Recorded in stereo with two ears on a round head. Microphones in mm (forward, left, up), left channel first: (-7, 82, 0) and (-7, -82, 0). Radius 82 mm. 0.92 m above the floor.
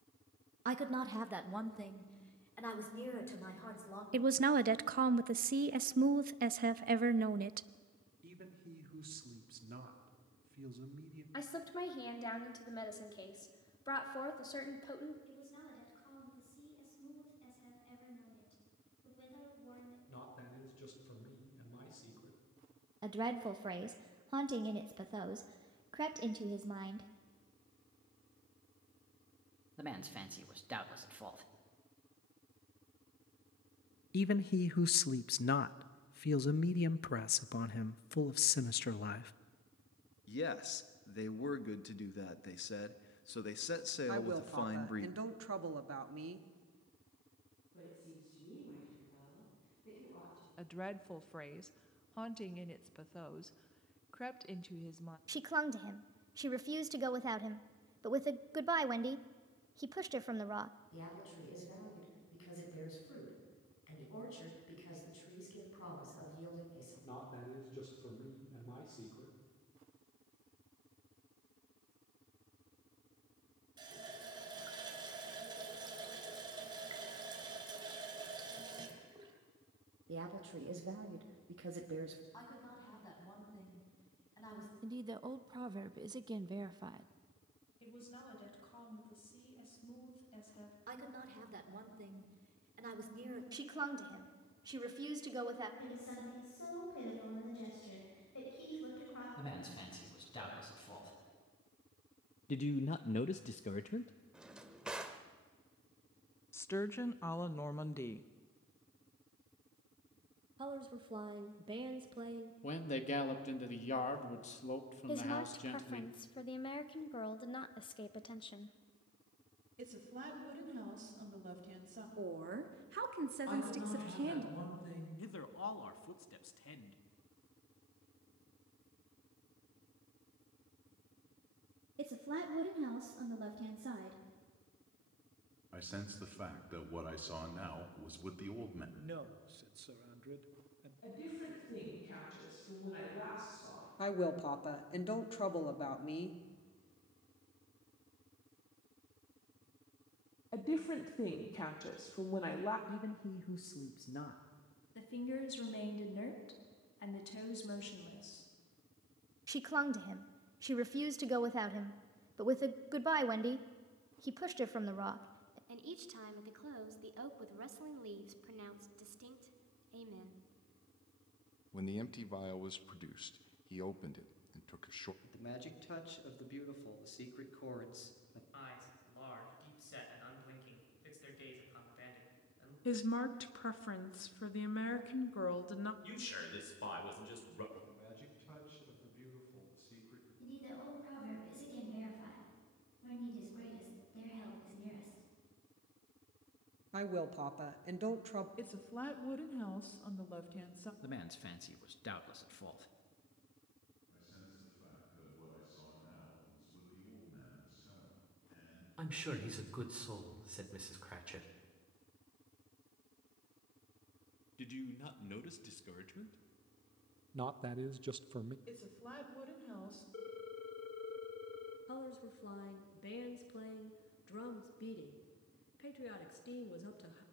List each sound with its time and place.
0.7 s a woman speaking: 45° right (ahead or behind), 0.8 m; by 4.0 s 15° left (ahead or behind), 5 m
4.1 s a woman speaking: 45° right (ahead or behind), 0.7 m
8.2 s a man speaking: 50° right (ahead or behind), 2 m
11.3 s a woman speaking: 20° left (ahead or behind), 2 m
15.2 s a woman speaking: 30° left (ahead or behind), 9.5 m
20.1 s a man speaking: 70° left (ahead or behind), 5 m
23.0 s a woman speaking: 25° right (ahead or behind), 0.9 m
29.8 s a man speaking: 10° right (ahead or behind), 1.8 m
34.1 s a man speaking: 50° left (ahead or behind), 0.5 m
40.3 s a man speaking: 60° left (ahead or behind), 0.9 m
44.1 s a woman speaking: 80° right, 1.3 m
47.7 s a woman speaking: 40° left (ahead or behind), 9 m
50.6 s a woman speaking: 5° left (ahead or behind), 0.7 m
55.3 s a woman speaking: 20° right (ahead or behind), 0.6 m
60.9 s a woman speaking: 80° left, 9 m
67.0 s a man speaking: 25° left (ahead or behind), 3.5 m
73.8 s a running tap: 25° right (ahead or behind), 3 m
80.1 s a woman speaking: 65° right (ahead or behind), 1.6 m
82.3 s a woman speaking: 20° left (ahead or behind), 5.5 m
84.8 s a woman speaking: 20° right (ahead or behind), 0.7 m
87.8 s a woman speaking: 30° left (ahead or behind), 5.5 m
90.9 s a woman speaking: 45° right (ahead or behind), 2.5 m
93.5 s a woman speaking: 20° right (ahead or behind), 2 m
95.8 s a woman speaking: 80° left, 6 m
99.4 s a man speaking: 25° left (ahead or behind), 7 m
102.5 s a man speaking: 35° left (ahead or behind), 0.5 m
104.3 s a drawer: 5° right (ahead or behind), 1.2 m
106.5 s a woman speaking: 15° left (ahead or behind), 0.6 m
110.6 s a woman speaking: 25° right (ahead or behind), 1.1 m
112.6 s a man speaking: 40° left (ahead or behind), 1.7 m
115.1 s a woman speaking: 25° left (ahead or behind), 0.9 m
119.8 s a woman speaking: 45° right (ahead or behind), 6 m
122.2 s a woman speaking: 55° right (ahead or behind), 1.5 m
123.5 s a woman speaking: 75° left (ahead or behind), 6.5 m
125.2 s a man speaking: 75° left (ahead or behind), 1.2 m
132.0 s a woman speaking: 60° right (ahead or behind), 1.6 m
135.7 s a man speaking: 10° right (ahead or behind), 2 m
139.0 s a man speaking: 55° right (ahead or behind), 1.3 m
141.0 s a woman speaking: 60° left (ahead or behind), 6.5 m
144.0 s a woman speaking: 30° left (ahead or behind), 1.3 m
150.5 s a woman speaking: 20° left (ahead or behind), 1.2 m
152.9 s a man speaking: 45° left (ahead or behind), 1.0 m
154.9 s a woman speaking: 65° left (ahead or behind), 2 m
159.5 s a woman speaking: 20° right (ahead or behind), 0.8 m
165.7 s a woman speaking: 75° right (ahead or behind), 1.7 m
171.7 s a man speaking: 25° left (ahead or behind), 0.7 m
175.2 s a man speaking: 60° left (ahead or behind), 2 m
178.5 s a man speaking: 65° left (ahead or behind), 5 m
182.8 s a woman speaking: 65° left (ahead or behind), 1.4 m
186.0 s a man speaking: 70° left (ahead or behind), 4.5 m
187.7 s a man speaking: 10° left (ahead or behind), 9.5 m
190.4 s a woman speaking: 45° left (ahead or behind), 9 m
196.9 s a woman speaking: 35° right (ahead or behind), 1.1 m
198.6 s a woman speaking: 10° left (ahead or behind), 1.5 m
201.0 s a man speaking: 60° left (ahead or behind), 0.9 m
204.1 s a man speaking: 80° left, 8 m
209.0 s a man speaking: 5° right (ahead or behind), 2.5 m
214.6 s a man speaking: 40° left (ahead or behind), 1.4 m
217.3 s a man speaking: 25° right (ahead or behind), 0.6 m
218.7 s a woman speaking: 5° left (ahead or behind), 4 m
220.1 s a ringtone: 50° left (ahead or behind), 1.7 m
221.9 s a woman speaking: 60° left (ahead or behind), 1.7 m